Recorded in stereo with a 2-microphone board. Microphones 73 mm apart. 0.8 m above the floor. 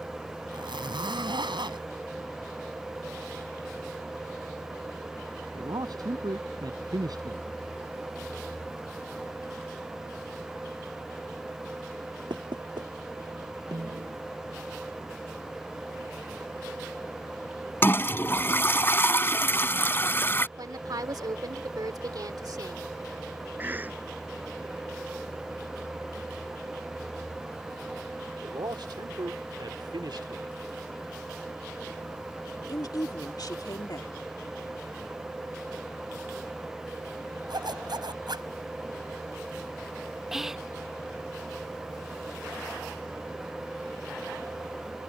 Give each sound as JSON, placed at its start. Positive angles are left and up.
{"t": 0.5, "sound": "a zipper", "side_deg": -85}
{"t": 5.5, "sound": "a man speaking", "side_deg": -60}
{"t": 12.3, "sound": "knocking", "side_deg": -85}
{"t": 13.7, "sound": "a snare drum", "side_deg": -60}
{"t": 17.8, "sound": "a toilet flushing", "side_deg": 30}
{"t": 20.6, "sound": "a woman speaking", "side_deg": -60}
{"t": 23.6, "sound": "a cough", "side_deg": -25}
{"t": 28.4, "sound": "a man speaking", "side_deg": -70}
{"t": 32.7, "sound": "a woman speaking", "side_deg": 60}
{"t": 37.5, "sound": "a zipper", "side_deg": -75}
{"t": 40.3, "sound": "whispering", "side_deg": -5}